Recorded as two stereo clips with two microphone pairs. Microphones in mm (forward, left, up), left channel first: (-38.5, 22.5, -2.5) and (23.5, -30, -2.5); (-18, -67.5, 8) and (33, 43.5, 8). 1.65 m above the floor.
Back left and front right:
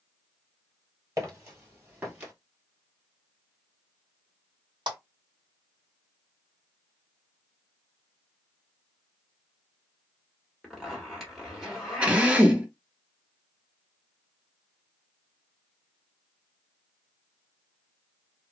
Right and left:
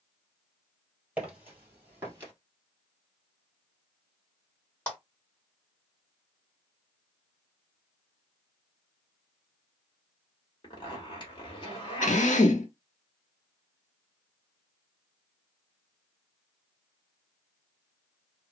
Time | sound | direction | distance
1.2 | footsteps | 10° right | 2 m
4.9 | a clap | 40° right | 1.8 m
10.6 | a zipper | 130° right | 1.5 m
12.0 | a drill | 115° right | 0.7 m